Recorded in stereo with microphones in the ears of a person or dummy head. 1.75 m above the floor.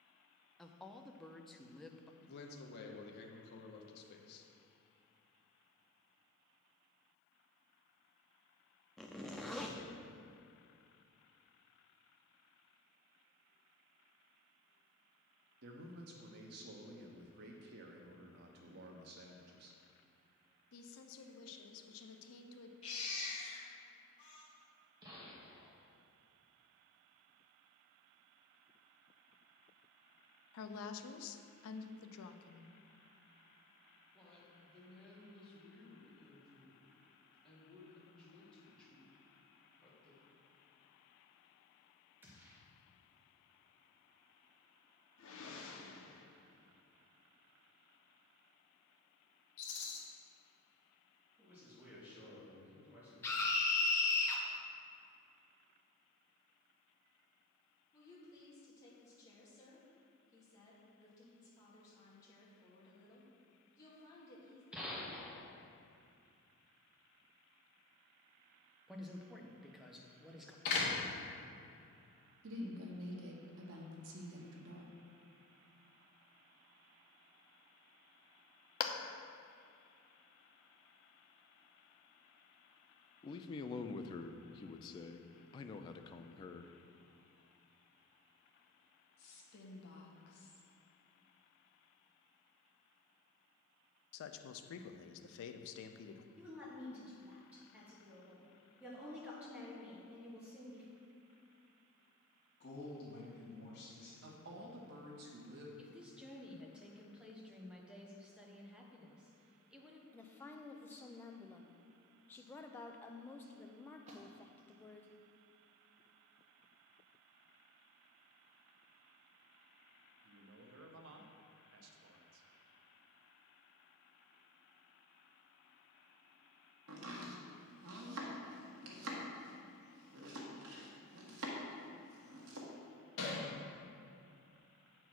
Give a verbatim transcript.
Of all the birds who lived... He glanced away while the angry color left his face. Their movements were made slowly and with great care in order not to alarm the savages. These censored wishes, which had attained to a... How Lazarus and the Draken. Why, the man was weary of food, and would have enjoyed to chew, but the... What was his way of showing them the question? Will you please to take this chair, sir? He said, lifting his father's armchair forward a little. You'll find it easy. What is important because what is going on? He didn't go naked about conceived after dawn. Leave me alone with her, he would say. I know how to calm her. Spinbox. Such most frequently is the fate of stampeded. You will not need to do that, answered Wilbur. You have only got to marry me, and you will soon be. Gold might be more season. Of all the birds who live. If this journey had taken place during my days of study and happiness, it would have. In the final of the Somnambula, she brought about a most remarkable effect of the word. You know her, Mamma? Asked Florence.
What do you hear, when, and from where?
0.6 s a woman speaking: 5° left (ahead or behind), 0.6 m
2.2 s a man speaking: 60° left (ahead or behind), 0.9 m
9.0 s a zipper: 5° right (ahead or behind), 0.5 m
15.6 s a man speaking: 55° right (ahead or behind), 0.8 m
20.7 s a woman speaking: 80° left, 0.9 m
22.8 s a baby crying: 35° left (ahead or behind), 1.8 m
25.0 s a gunshot: 20° right (ahead or behind), 2 m
30.5 s a woman speaking: 75° left (ahead or behind), 0.6 m
34.1 s a woman speaking: 5° left (ahead or behind), 2 m
42.2 s a gunshot: 10° right (ahead or behind), 1.4 m
45.2 s a whoosh: 70° left (ahead or behind), 1.0 m
49.6 s a rattle: 70° left (ahead or behind), 1.4 m
51.4 s a man speaking: 5° right (ahead or behind), 3 m
53.2 s a scream: 20° left (ahead or behind), 1.6 m
57.9 s a woman speaking: 20° left (ahead or behind), 2.5 m
64.7 s a gunshot: 5° right (ahead or behind), 1.8 m
68.9 s a man speaking: centre (ahead or behind), 1.0 m
70.7 s a door slam: 50° left (ahead or behind), 1.8 m
72.4 s a woman speaking: 70° right (ahead or behind), 1.2 m
78.8 s a clap: 40° left (ahead or behind), 0.6 m
83.2 s a man speaking: 25° left (ahead or behind), 0.5 m
89.2 s a woman speaking: 65° left (ahead or behind), 1.7 m
94.1 s a man speaking: 65° left (ahead or behind), 0.5 m
96.4 s a woman speaking: 5° right (ahead or behind), 2.5 m
102.6 s a man speaking: 55° left (ahead or behind), 2.5 m
104.2 s a woman speaking: 60° right (ahead or behind), 1.3 m
105.8 s a woman speaking: centre (ahead or behind), 1.2 m
110.1 s a woman speaking: 10° left (ahead or behind), 0.7 m
114.1 s a splash: 40° right (ahead or behind), 1.4 m
120.2 s a man speaking: 80° right, 0.9 m
126.9 s chopping: 70° right (ahead or behind), 1.4 m
133.2 s hammering: 70° left (ahead or behind), 1.9 m